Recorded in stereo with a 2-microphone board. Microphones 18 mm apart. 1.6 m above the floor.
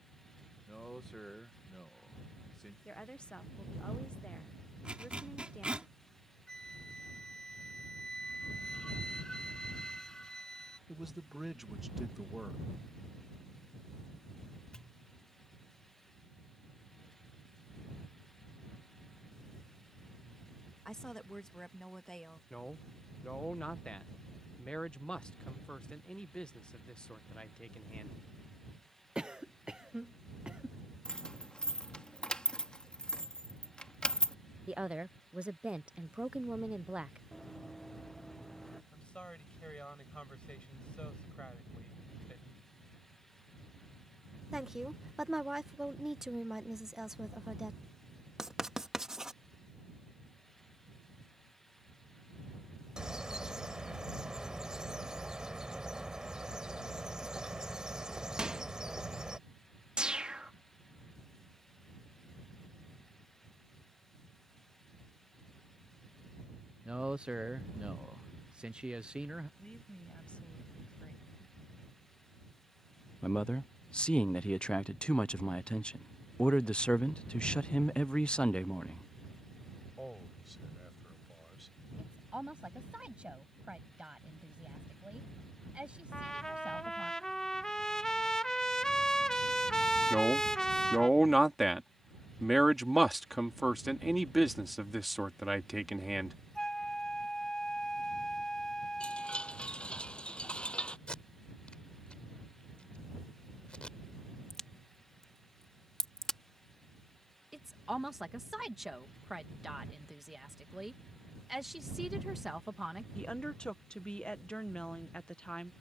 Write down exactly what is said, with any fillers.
No, sir, no. Since your other self will be always there, listening, dancing. It was the bridge which did the work. I saw that words were of no avail. No, no, not that. Marriage must come first in any business of this sort that I've taken hand in. The other was a bent and broken woman in black. I'm sorry to carry on a conversation so Socratically. But... Thank you, but my wife won't need to remind Missus Ellsworth of her debt. No, sir, no. Since she has seen her... Leave me absolutely free. My mother, seeing that he attracted too much of my attention, ordered the servant to shut him every Sunday morning. Oh, he said after a pause. It's almost like a sideshow, cried Dot enthusiastically, as she seated herself upon... No, no, not that. Marriage must come first in any business of this sort that I take in hand. Almost like a sideshow, cried Dot enthusiastically, as she seated herself upon a... He undertook to be at Durnmelling at the time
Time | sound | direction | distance
0.7 | a man speaking | 20° left (ahead or behind) | ?
2.9 | a woman speaking | 65° left (ahead or behind) | ?
4.8 | a zipper | 75° right (ahead or behind) | ?
6.5 | a flute | 35° left (ahead or behind) | ?
10.9 | a man speaking | 15° right (ahead or behind) | ?
14.7 | a pop | 60° left (ahead or behind) | ?
20.9 | a woman speaking | 35° left (ahead or behind) | ?
22.5 | a man speaking | 50° left (ahead or behind) | ?
29.1 | a cough | 60° right (ahead or behind) | ?
31.1 | keys jangling | 60° left (ahead or behind) | ?
34.7 | a woman speaking | 80° right | ?
37.3 | running footsteps | 30° left (ahead or behind) | ?
38.9 | a man speaking | 85° left | ?
44.5 | a woman speaking | 20° right (ahead or behind) | ?
48.4 | writing | 35° right (ahead or behind) | ?
53.0 | a bird | 40° right (ahead or behind) | ?
58.4 | a microwave | 50° right (ahead or behind) | ?
60.0 | a whoosh | 60° right (ahead or behind) | ?
66.8 | a man speaking | 65° right (ahead or behind) | ?
69.6 | a woman speaking | 85° left | ?
73.2 | a man speaking | 70° left (ahead or behind) | ?
80.0 | a man speaking | 5° left (ahead or behind) | ?
82.0 | a woman speaking | 75° right (ahead or behind) | ?
86.1 | a trumpet | 35° left (ahead or behind) | ?
90.1 | a man speaking | 5° right (ahead or behind) | ?
96.5 | a flute | 40° left (ahead or behind) | ?
99.0 | a chime | 85° left | ?
101.1 | tape being pulled | 75° left (ahead or behind) | ?
104.5 | a crack | 35° left (ahead or behind) | ?
107.5 | a woman speaking | 10° right (ahead or behind) | ?
113.2 | a woman speaking | 65° left (ahead or behind) | ?